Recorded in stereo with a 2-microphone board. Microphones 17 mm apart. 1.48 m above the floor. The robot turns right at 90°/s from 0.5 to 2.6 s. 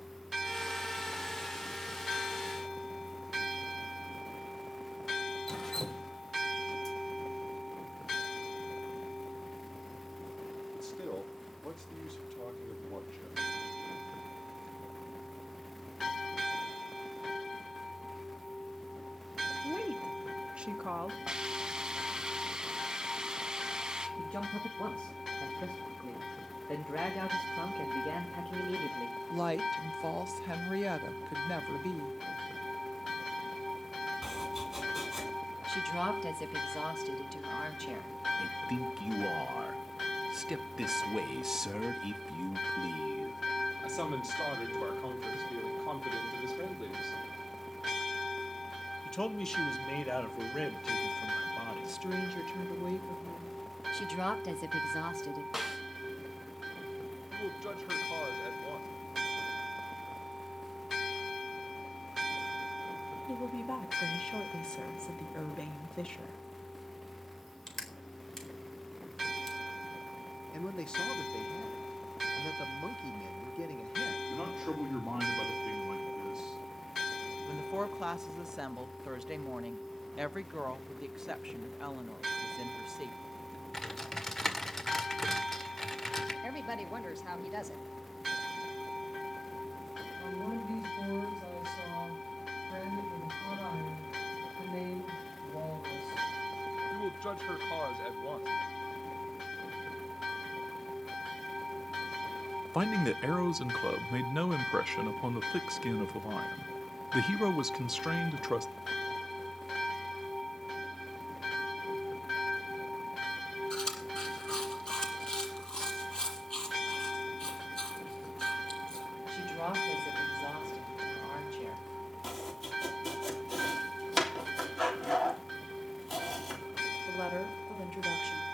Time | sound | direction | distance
5.5 | dripping | 30° left (ahead or behind) | 1.0 m
10.7 | a man speaking | 25° left (ahead or behind) | 3.5 m
19.6 | a woman speaking | 80° right | 0.9 m
21.3 | a hiss | 50° right (ahead or behind) | 2 m
24.2 | a man speaking | 80° left | 2.5 m
29.3 | a woman speaking | 10° right (ahead or behind) | 0.7 m
34.2 | chopping | 20° right (ahead or behind) | 8 m
35.7 | a woman speaking | 20° left (ahead or behind) | 2.5 m
38.4 | a man speaking | 20° right (ahead or behind) | 1.1 m
43.8 | a man speaking | 5° left (ahead or behind) | 3.5 m
49.0 | a man speaking | 35° left (ahead or behind) | 2.0 m
51.8 | a woman speaking | 15° right (ahead or behind) | 1.8 m
53.9 | a woman speaking | 20° left (ahead or behind) | 0.9 m
55.5 | a snare drum | 20° right (ahead or behind) | 9 m
57.3 | a man speaking | 25° right (ahead or behind) | 1.6 m
63.3 | a woman speaking | 50° left (ahead or behind) | 1.7 m
67.7 | crushing | 20° left (ahead or behind) | 4 m
70.5 | a man speaking | 60° left (ahead or behind) | 1.0 m
74.3 | a man speaking | 20° right (ahead or behind) | 3 m
77.5 | a woman speaking | 25° right (ahead or behind) | 0.9 m
83.7 | typing on a keyboard | 30° left (ahead or behind) | 1.9 m
86.4 | a woman speaking | 5° right (ahead or behind) | 1.7 m
90.2 | a woman speaking | 15° right (ahead or behind) | 7.5 m
96.9 | a man speaking | 60° left (ahead or behind) | 1.2 m
102.7 | a man speaking | 25° right (ahead or behind) | 0.5 m
113.7 | chewing | 45° left (ahead or behind) | 7 m
119.3 | a woman speaking | 30° left (ahead or behind) | 5.5 m
122.2 | chopping | 15° left (ahead or behind) | 3.5 m
127.1 | a woman speaking | 15° left (ahead or behind) | 4.5 m